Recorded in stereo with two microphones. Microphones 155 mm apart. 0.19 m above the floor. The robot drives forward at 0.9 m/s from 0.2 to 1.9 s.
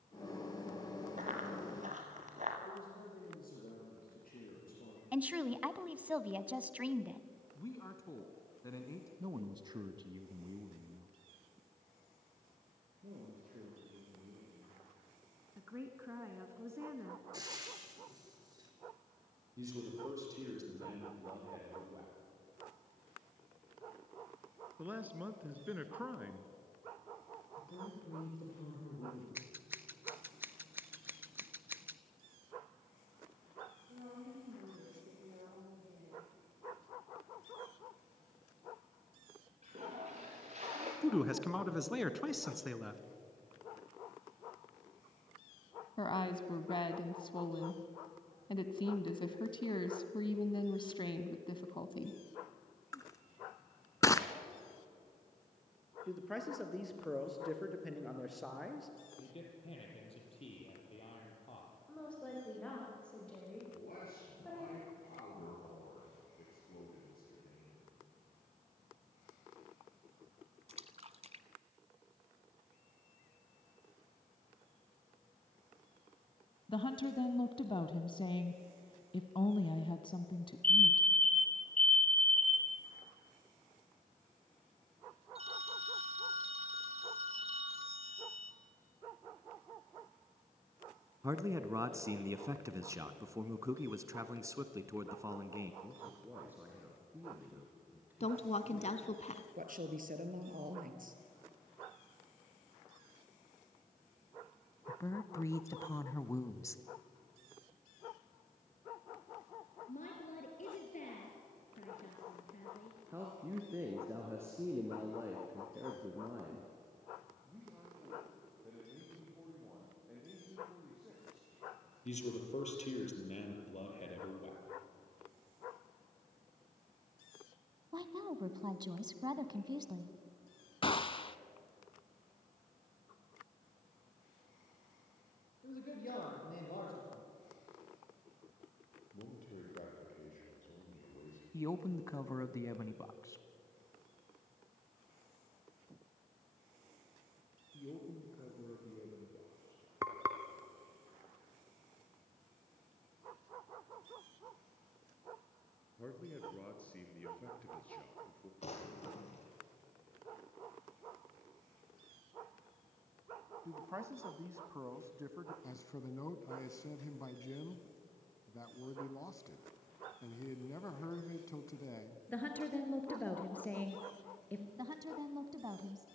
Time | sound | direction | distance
1.2 | running footsteps | 55° right (ahead or behind) | 6 m
2.6 | a man speaking | 80° left | 8 m
5.1 | a woman speaking | 10° right (ahead or behind) | 1.0 m
7.5 | a man speaking | 20° left (ahead or behind) | 2 m
9.2 | a man speaking | 30° right (ahead or behind) | 1.1 m
13.0 | a man speaking | 65° right (ahead or behind) | 5.5 m
15.6 | a woman speaking | 15° right (ahead or behind) | 2 m
17.3 | frying | 25° right (ahead or behind) | 4 m
19.6 | a man speaking | 20° right (ahead or behind) | 7.5 m
24.8 | a man speaking | 10° right (ahead or behind) | 1.9 m
27.6 | a woman speaking | 65° left (ahead or behind) | 7 m
29.4 | scissors | 15° right (ahead or behind) | 0.7 m
33.9 | a woman speaking | 70° right (ahead or behind) | 8.5 m
39.6 | a toilet flushing | 50° right (ahead or behind) | 6 m
41.0 | a man speaking | centre (ahead or behind) | 1.6 m
46.0 | a woman speaking | 35° left (ahead or behind) | 1.4 m
52.9 | crushing | 20° left (ahead or behind) | 1.0 m
56.1 | a man speaking | centre (ahead or behind) | 3.5 m
59.2 | a man speaking | 40° left (ahead or behind) | 5 m
61.9 | a woman speaking | 5° left (ahead or behind) | 10 m
63.7 | a man speaking | 80° left | 8 m
70.7 | a splash | 45° right (ahead or behind) | 1.1 m
76.7 | a woman speaking | 35° left (ahead or behind) | 1.2 m
80.6 | a fire alarm | 35° right (ahead or behind) | 3 m
85.3 | a phone ringing | 45° right (ahead or behind) | 1.7 m
91.2 | a man speaking | 20° right (ahead or behind) | 1.5 m
95.8 | a man speaking | 15° right (ahead or behind) | 3.5 m
98.2 | a woman speaking | 50° left (ahead or behind) | 1.7 m
99.6 | a woman speaking | 65° right (ahead or behind) | 3 m
104.9 | a woman speaking | 20° left (ahead or behind) | 1.0 m
109.9 | a woman speaking | 60° left (ahead or behind) | 3 m
113.1 | a man speaking | 15° right (ahead or behind) | 3 m
117.4 | a man speaking | 5° right (ahead or behind) | 6 m
122.0 | a man speaking | 50° left (ahead or behind) | 5 m
127.9 | a woman speaking | 30° right (ahead or behind) | 1.5 m
130.8 | a gunshot | 35° left (ahead or behind) | 0.7 m
135.6 | a man speaking | 70° left (ahead or behind) | 7 m
139.1 | a man speaking | 60° left (ahead or behind) | 6 m
141.5 | a man speaking | 20° left (ahead or behind) | 1.1 m
147.7 | a man speaking | 20° left (ahead or behind) | 4 m
150.0 | frying | 20° right (ahead or behind) | 1.7 m
156.0 | a man speaking | 10° left (ahead or behind) | 3 m
158.6 | a drawer | 50° left (ahead or behind) | 3 m
163.7 | a man speaking | 20° right (ahead or behind) | 1.0 m
165.6 | a man speaking | 20° left (ahead or behind) | 1.3 m
172.3 | a woman speaking | 10° left (ahead or behind) | 3.5 m
174.8 | a woman speaking | 25° right (ahead or behind) | 1.3 m